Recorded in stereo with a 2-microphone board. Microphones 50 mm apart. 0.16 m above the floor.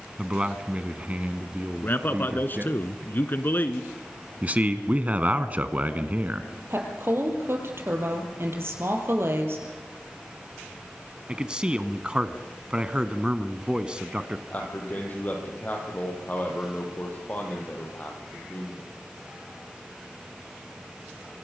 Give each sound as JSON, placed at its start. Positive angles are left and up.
{"t": 0.2, "sound": "a man speaking", "side_deg": -20, "distance_m": 1.4}
{"t": 1.8, "sound": "a man speaking", "side_deg": 40, "distance_m": 1.6}
{"t": 4.4, "sound": "a man speaking", "side_deg": -30, "distance_m": 1.4}
{"t": 6.7, "sound": "a woman speaking", "side_deg": -50, "distance_m": 5.0}
{"t": 11.3, "sound": "a man speaking", "side_deg": -20, "distance_m": 1.1}
{"t": 14.5, "sound": "a man speaking", "side_deg": 35, "distance_m": 6.0}